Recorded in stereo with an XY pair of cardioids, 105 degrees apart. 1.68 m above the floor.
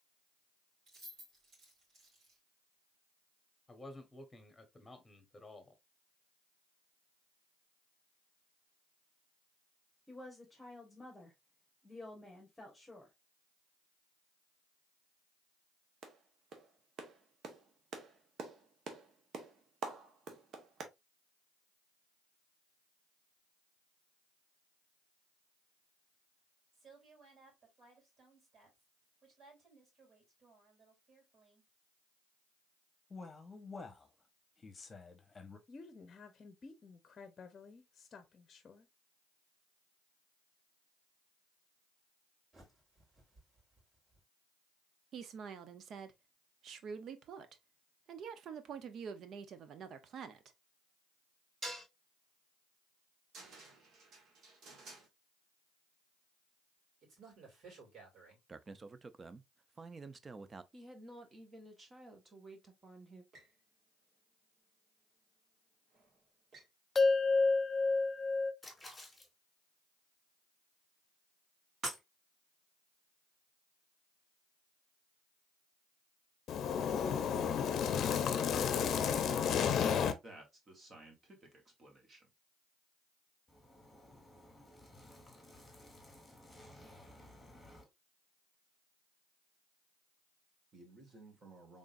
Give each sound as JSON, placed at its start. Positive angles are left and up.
{"t": 0.9, "sound": "keys jangling", "azimuth_deg": -55, "distance_m": 3.0}
{"t": 3.7, "sound": "a man speaking", "azimuth_deg": 15, "distance_m": 1.4}
{"t": 10.1, "sound": "a woman speaking", "azimuth_deg": 5, "distance_m": 1.7}
{"t": 16.0, "sound": "a clap", "azimuth_deg": -55, "distance_m": 1.1}
{"t": 26.7, "sound": "a woman speaking", "azimuth_deg": -45, "distance_m": 3.5}
{"t": 33.1, "sound": "a man speaking", "azimuth_deg": 25, "distance_m": 1.2}
{"t": 35.7, "sound": "a woman speaking", "azimuth_deg": 35, "distance_m": 0.8}
{"t": 42.5, "sound": "a bird", "azimuth_deg": -40, "distance_m": 3.0}
{"t": 45.1, "sound": "a woman speaking", "azimuth_deg": -60, "distance_m": 0.8}
{"t": 51.6, "sound": "dishes clattering", "azimuth_deg": -35, "distance_m": 3.0}
{"t": 53.3, "sound": "a cupboard door", "azimuth_deg": -65, "distance_m": 1.8}
{"t": 57.0, "sound": "a man speaking", "azimuth_deg": -65, "distance_m": 2.5}
{"t": 58.5, "sound": "a man speaking", "azimuth_deg": -30, "distance_m": 0.5}
{"t": 60.7, "sound": "a woman speaking", "azimuth_deg": -35, "distance_m": 1.4}
{"t": 63.3, "sound": "a squeak", "azimuth_deg": -55, "distance_m": 2.5}
{"t": 67.0, "sound": "a bell", "azimuth_deg": 30, "distance_m": 0.6}
{"t": 68.6, "sound": "a splash", "azimuth_deg": 15, "distance_m": 2.5}
{"t": 71.8, "sound": "breaking glass", "azimuth_deg": -50, "distance_m": 2.5}
{"t": 76.5, "sound": "a zipper", "azimuth_deg": 60, "distance_m": 0.6}
{"t": 80.2, "sound": "a man speaking", "azimuth_deg": -40, "distance_m": 2.0}
{"t": 83.5, "sound": "a zipper", "azimuth_deg": 10, "distance_m": 2.5}
{"t": 90.7, "sound": "a man speaking", "azimuth_deg": -40, "distance_m": 2.0}